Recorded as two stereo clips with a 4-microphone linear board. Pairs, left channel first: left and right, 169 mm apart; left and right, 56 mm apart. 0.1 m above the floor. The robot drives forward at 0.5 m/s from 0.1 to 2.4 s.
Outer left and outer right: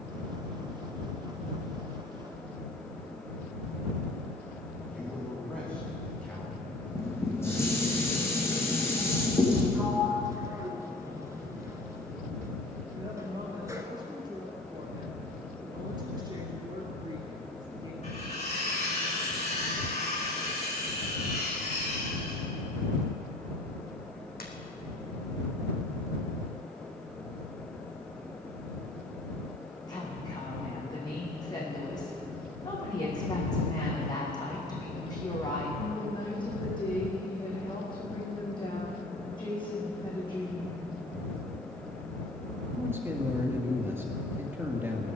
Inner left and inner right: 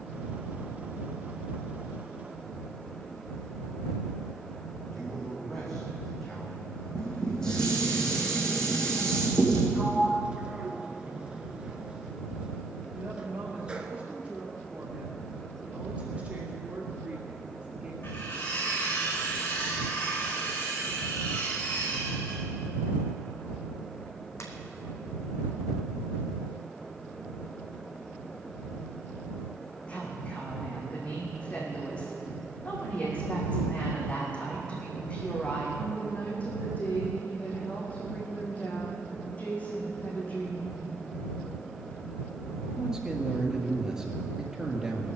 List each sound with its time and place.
4.9 s a man speaking: 5° left (ahead or behind), 6 m
7.0 s dishes clattering: 15° left (ahead or behind), 4 m
9.8 s a sliding door: 20° right (ahead or behind), 1.4 m
12.9 s a woman speaking: 25° right (ahead or behind), 2.5 m
18.0 s cutlery clinking: 40° left (ahead or behind), 4.5 m
24.4 s a ringtone: 65° left (ahead or behind), 2.5 m
29.9 s a woman speaking: 25° left (ahead or behind), 6 m
35.8 s a woman speaking: 30° left (ahead or behind), 5 m
42.8 s a man speaking: 15° right (ahead or behind), 1.9 m